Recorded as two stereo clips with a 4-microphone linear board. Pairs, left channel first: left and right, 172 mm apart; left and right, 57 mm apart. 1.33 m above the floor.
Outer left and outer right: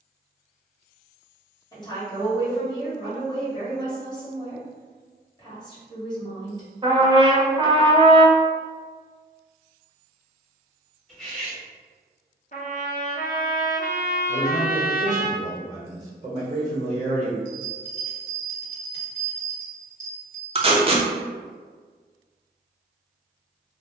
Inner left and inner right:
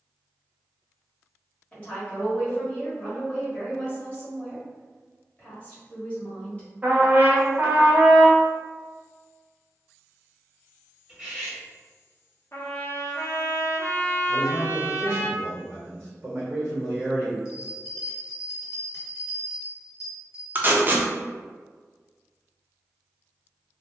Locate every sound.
1.7 s a woman speaking: 25° left (ahead or behind), 1.4 m
6.8 s a trumpet: 30° right (ahead or behind), 0.6 m
11.1 s cutlery clinking: centre (ahead or behind), 1.4 m
12.5 s a trumpet: 50° left (ahead or behind), 0.7 m
14.3 s a man speaking: 35° right (ahead or behind), 0.7 m
17.4 s a bell: 55° left (ahead or behind), 1.5 m
20.6 s tape being pulled: 35° right (ahead or behind), 0.5 m